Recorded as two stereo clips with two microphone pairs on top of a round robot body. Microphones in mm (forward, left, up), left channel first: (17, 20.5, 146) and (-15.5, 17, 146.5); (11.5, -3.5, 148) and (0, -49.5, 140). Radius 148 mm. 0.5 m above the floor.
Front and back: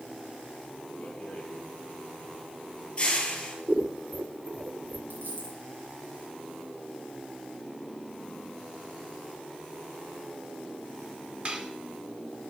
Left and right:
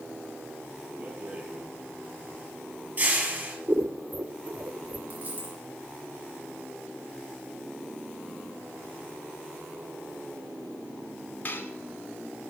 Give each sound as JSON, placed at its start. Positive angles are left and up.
{"t": 1.0, "sound": "a rattle", "azimuth_deg": -60, "distance_m": 6.5}
{"t": 3.7, "sound": "scissors", "azimuth_deg": -150, "distance_m": 1.1}
{"t": 5.1, "sound": "a dropped coin", "azimuth_deg": -160, "distance_m": 6.5}
{"t": 11.4, "sound": "dishes clattering", "azimuth_deg": 130, "distance_m": 2.5}